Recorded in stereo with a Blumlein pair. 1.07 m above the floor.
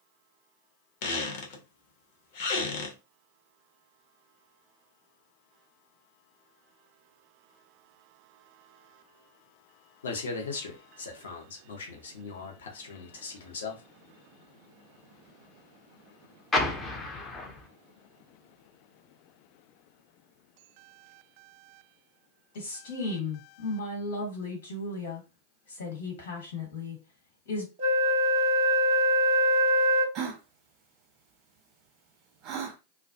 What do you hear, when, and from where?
1.0 s a squeak: 45° left, 0.8 m
10.0 s a man speaking: 65° left, 0.7 m
16.5 s an explosion: 15° left, 0.6 m
22.6 s a woman speaking: 60° left, 1.3 m
27.8 s a flute: 50° right, 0.6 m
30.1 s a gasp: 30° right, 0.8 m